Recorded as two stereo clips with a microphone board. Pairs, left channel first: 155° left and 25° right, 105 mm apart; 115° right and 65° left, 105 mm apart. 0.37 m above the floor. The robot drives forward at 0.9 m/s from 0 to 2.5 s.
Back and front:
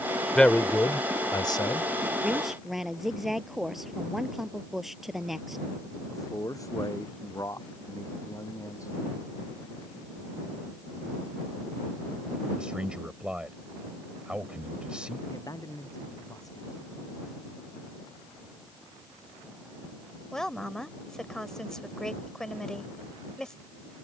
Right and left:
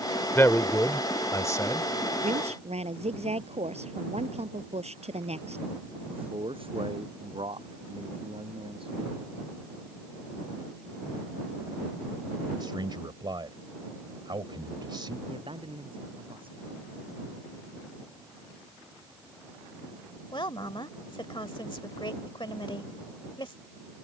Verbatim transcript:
Very good, I said. Goose ran a zigzag course from one clump of bush to the next. The floor swayed and rocked beneath the young man's feet. The stranger replied, "How can you defeat the abandonment of the hospital?" "Well, Mamma," said Constance with great equanimity, Miss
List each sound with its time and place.
0.3 s a man speaking: 125° right; by 1.9 s 170° right
2.2 s a woman speaking: 65° left
6.1 s a man speaking: 100° left
12.6 s a man speaking: 55° left
15.3 s a man speaking: 105° left
20.3 s a woman speaking: 120° right